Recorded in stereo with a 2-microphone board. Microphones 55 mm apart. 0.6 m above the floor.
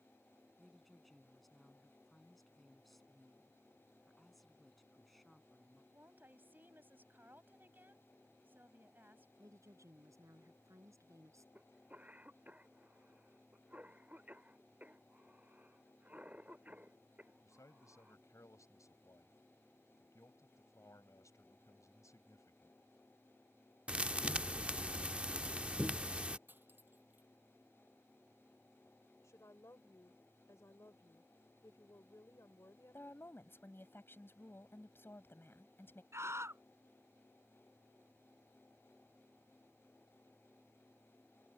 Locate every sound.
0.6 s a woman speaking: centre (ahead or behind)
5.9 s a woman speaking: 35° right (ahead or behind)
9.4 s a woman speaking: 65° right (ahead or behind)
11.6 s a cough: 30° right (ahead or behind)
17.4 s a man speaking: 70° left (ahead or behind)
23.9 s a thud: 20° right (ahead or behind)
26.5 s cutlery clinking: 35° right (ahead or behind)
29.2 s a woman speaking: 75° left (ahead or behind)
32.9 s a woman speaking: 45° left (ahead or behind)
36.1 s a scream: 55° right (ahead or behind)